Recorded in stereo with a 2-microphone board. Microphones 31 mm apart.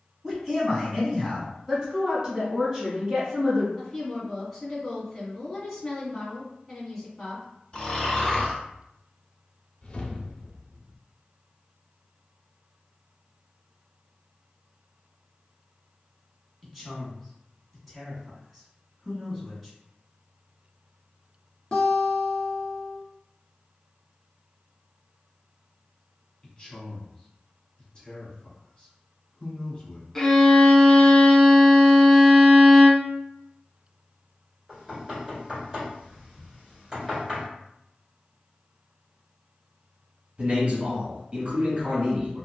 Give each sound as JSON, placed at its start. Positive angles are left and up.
{"t": 0.2, "sound": "a man speaking", "side_deg": 0, "distance_m": 1.5}
{"t": 1.7, "sound": "a woman speaking", "side_deg": -25, "distance_m": 1.6}
{"t": 3.8, "sound": "a woman speaking", "side_deg": 0, "distance_m": 1.5}
{"t": 7.7, "sound": "snoring", "side_deg": 25, "distance_m": 2.0}
{"t": 9.8, "sound": "a whoosh", "side_deg": 40, "distance_m": 0.7}
{"t": 16.6, "sound": "a man speaking", "side_deg": 0, "distance_m": 1.2}
{"t": 21.7, "sound": "a guitar", "side_deg": 30, "distance_m": 0.9}
{"t": 26.4, "sound": "a man speaking", "side_deg": 30, "distance_m": 1.8}
{"t": 30.1, "sound": "a violin", "side_deg": 10, "distance_m": 0.6}
{"t": 34.7, "sound": "knocking", "side_deg": -15, "distance_m": 1.8}
{"t": 40.4, "sound": "a man speaking", "side_deg": -40, "distance_m": 1.3}